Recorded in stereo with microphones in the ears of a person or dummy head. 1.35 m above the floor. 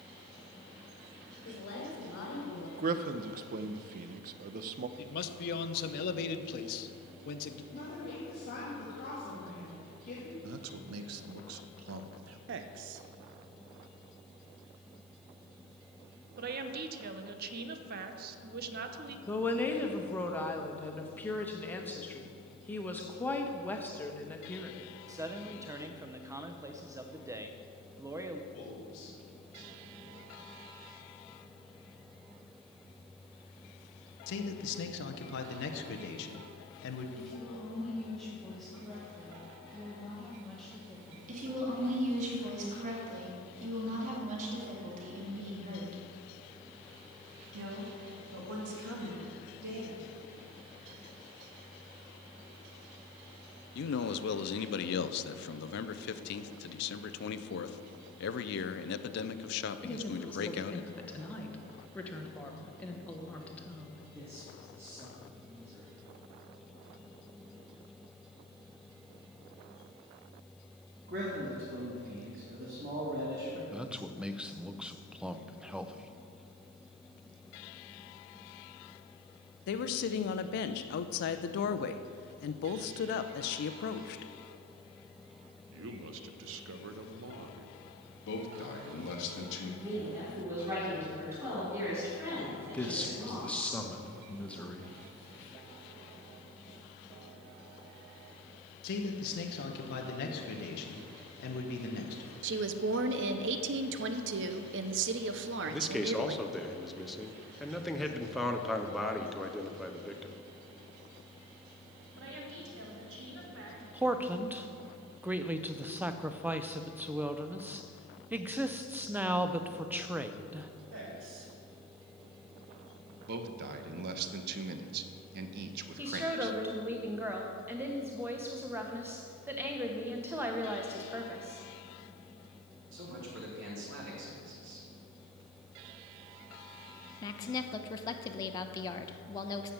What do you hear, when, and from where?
1.4 s a woman speaking: 60° left (ahead or behind), 4 m; by 2.7 s 75° left (ahead or behind), 3.5 m
2.8 s a man speaking: 45° right (ahead or behind), 0.6 m
5.0 s a man speaking: 50° left (ahead or behind), 0.8 m
7.7 s a woman speaking: 50° left (ahead or behind), 2.5 m
10.4 s a man speaking: 85° right, 0.9 m
12.5 s a man speaking: 65° right (ahead or behind), 0.6 m
16.4 s a woman speaking: 55° right (ahead or behind), 0.9 m
19.3 s a woman speaking: 15° left (ahead or behind), 1.0 m
25.1 s a man speaking: 15° right (ahead or behind), 0.7 m
28.5 s a man speaking: 45° left (ahead or behind), 3.5 m
34.3 s a man speaking: 60° left (ahead or behind), 1.0 m
37.2 s a woman speaking: 5° left (ahead or behind), 1.6 m
41.3 s a woman speaking: 45° right (ahead or behind), 2.5 m
47.5 s a woman speaking: 85° right, 2.5 m
53.8 s a man speaking: 55° left (ahead or behind), 0.6 m
59.8 s a woman speaking: 10° left (ahead or behind), 1.2 m
64.1 s a man speaking: 10° right (ahead or behind), 2.0 m
71.1 s a man speaking: 55° right (ahead or behind), 2.5 m
73.7 s a man speaking: 5° right (ahead or behind), 0.6 m
79.7 s a woman speaking: 60° left (ahead or behind), 0.6 m
85.7 s a man speaking: 75° right (ahead or behind), 0.9 m
88.2 s a man speaking: 70° left (ahead or behind), 1.9 m
89.8 s a woman speaking: 15° right (ahead or behind), 3.5 m
92.7 s a man speaking: 10° left (ahead or behind), 0.9 m
98.8 s a man speaking: 55° left (ahead or behind), 1.0 m
102.4 s a woman speaking: 65° right (ahead or behind), 0.8 m
105.7 s a man speaking: centre (ahead or behind), 0.7 m
112.2 s a woman speaking: 70° right (ahead or behind), 2 m
113.9 s a man speaking: 10° right (ahead or behind), 0.5 m
120.9 s a man speaking: 80° right, 3.5 m
123.3 s a man speaking: 55° right (ahead or behind), 0.9 m
126.0 s a woman speaking: 15° right (ahead or behind), 1.2 m
132.9 s a man speaking: 60° right (ahead or behind), 2.0 m
137.2 s a woman speaking: 25° left (ahead or behind), 0.6 m